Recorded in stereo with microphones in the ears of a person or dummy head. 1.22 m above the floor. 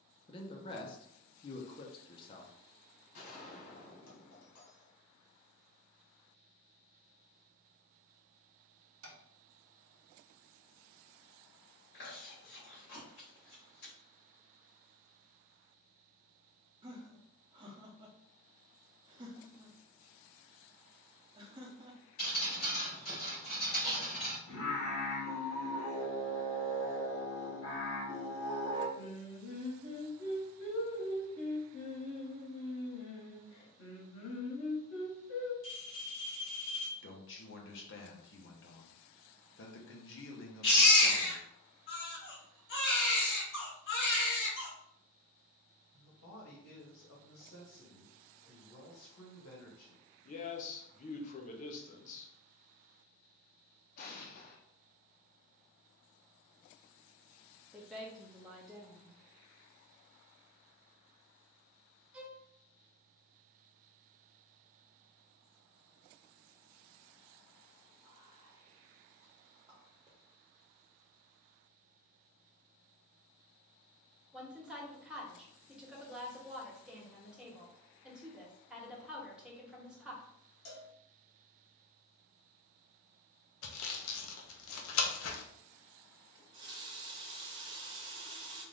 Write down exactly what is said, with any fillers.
But in the rest, you eclipsed yourself. Don't you understand, he went on, that the congealing of this water in the body is, of necessity, a wellspring of energy? Yes, viewed from a distance. They begged him to lie down. Once inside of the cottage, he took up a glass of water standing on the table, and to this added a powder taken from his pot.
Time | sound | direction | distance
0.3 | a man speaking | 30° left (ahead or behind) | 0.8 m
3.1 | a gunshot | 85° left | 1.6 m
9.0 | tapping | 70° right (ahead or behind) | 1.0 m
11.9 | chewing | 60° left (ahead or behind) | 2.0 m
16.8 | laughter | 30° right (ahead or behind) | 0.7 m
22.2 | dripping | 55° left (ahead or behind) | 2 m
24.5 | singing | 70° left (ahead or behind) | 1.8 m
29.0 | singing | 70° left (ahead or behind) | 2.0 m
35.6 | a bell | 60° left (ahead or behind) | 1.8 m
37.0 | a man speaking | 60° left (ahead or behind) | 1.0 m
40.6 | a baby crying | 50° left (ahead or behind) | 2 m
45.9 | a man speaking | 75° left (ahead or behind) | 1.6 m
50.2 | a man speaking | 45° left (ahead or behind) | 0.9 m
54.0 | an explosion | 50° left (ahead or behind) | 0.9 m
57.7 | a woman speaking | 5° right (ahead or behind) | 0.5 m
62.1 | a violin | 10° right (ahead or behind) | 0.6 m
68.0 | whispering | 20° right (ahead or behind) | 0.9 m
74.3 | a woman speaking | 5° right (ahead or behind) | 1.2 m
80.7 | a cowbell | 85° left | 1.2 m
83.6 | sawing | 85° left | 0.7 m
86.3 | a running tap | 25° right (ahead or behind) | 0.7 m